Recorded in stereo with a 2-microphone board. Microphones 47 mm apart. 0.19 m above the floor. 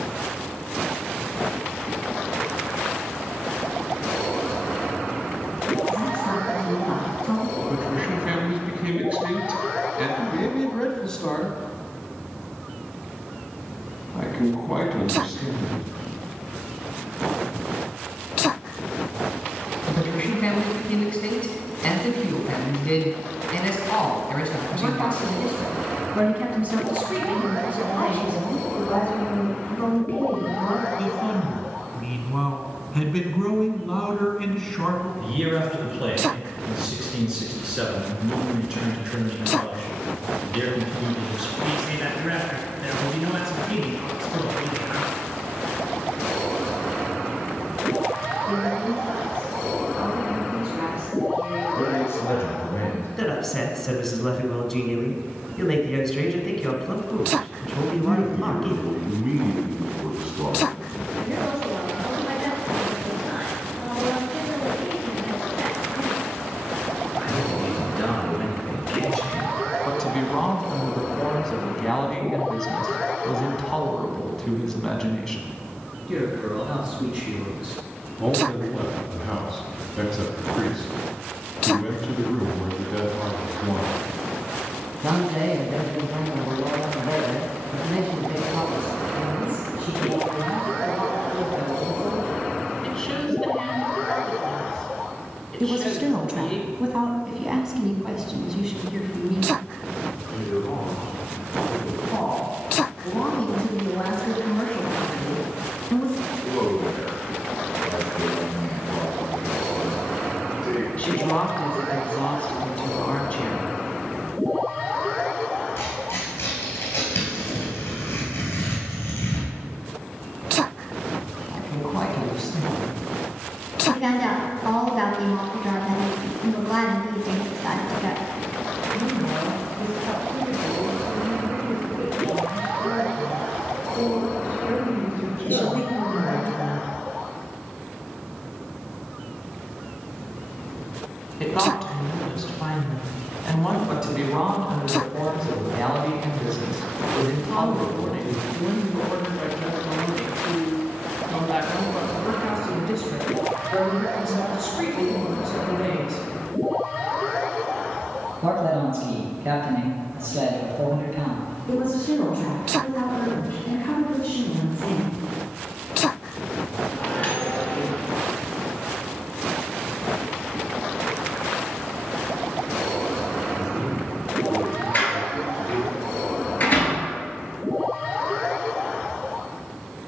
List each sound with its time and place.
5.9 s a woman speaking: 20° left (ahead or behind), 1.6 m
7.6 s a man speaking: 30° right (ahead or behind), 1.1 m
10.2 s a man speaking: 20° left (ahead or behind), 1.0 m
14.1 s a man speaking: centre (ahead or behind), 1.8 m
19.9 s a man speaking: 30° left (ahead or behind), 1.2 m
24.7 s a woman speaking: 30° right (ahead or behind), 1.5 m
28.0 s a woman speaking: 40° left (ahead or behind), 2.0 m
31.0 s a man speaking: 5° left (ahead or behind), 1.4 m
35.2 s a man speaking: 15° right (ahead or behind), 3 m
41.6 s a man speaking: 25° right (ahead or behind), 1.9 m
48.5 s a woman speaking: 40° right (ahead or behind), 1.4 m
51.8 s a man speaking: 60° left (ahead or behind), 2.5 m
53.2 s a man speaking: 10° left (ahead or behind), 1.3 m
58.0 s a man speaking: 30° right (ahead or behind), 2.5 m
61.1 s a woman speaking: 15° right (ahead or behind), 1.4 m
67.2 s a man speaking: 15° left (ahead or behind), 2.5 m
69.8 s a man speaking: 10° left (ahead or behind), 1.1 m
76.1 s a man speaking: 25° right (ahead or behind), 1.3 m
78.2 s a man speaking: 5° right (ahead or behind), 1.0 m
85.0 s a man speaking: 30° right (ahead or behind), 1.1 m
89.1 s a woman speaking: 35° right (ahead or behind), 3 m
92.8 s a woman speaking: 15° left (ahead or behind), 1.2 m
95.6 s a woman speaking: 25° right (ahead or behind), 1.0 m
97.2 s a woman speaking: 10° right (ahead or behind), 1.2 m
100.3 s a man speaking: 45° left (ahead or behind), 3 m
102.1 s a woman speaking: 20° left (ahead or behind), 1.6 m
106.4 s a man speaking: 5° right (ahead or behind), 2 m
111.0 s a woman speaking: 30° left (ahead or behind), 1.3 m
115.8 s tearing paper: 60° left (ahead or behind), 3 m
121.5 s a man speaking: 10° left (ahead or behind), 1.6 m
123.9 s a woman speaking: 5° right (ahead or behind), 1.0 m
128.9 s a woman speaking: 50° right (ahead or behind), 2.5 m
135.4 s a woman speaking: 45° left (ahead or behind), 1.5 m
141.4 s a woman speaking: 10° left (ahead or behind), 1.2 m
143.9 s a man speaking: 15° right (ahead or behind), 1.7 m
147.4 s a woman speaking: centre (ahead or behind), 1.2 m
152.1 s a woman speaking: centre (ahead or behind), 3 m
158.4 s a man speaking: 60° right (ahead or behind), 3.5 m
161.7 s a woman speaking: 40° left (ahead or behind), 1.9 m
166.9 s a microwave: 30° left (ahead or behind), 2 m
173.6 s a man speaking: 15° right (ahead or behind), 3.5 m
174.9 s a door slam: 35° left (ahead or behind), 2 m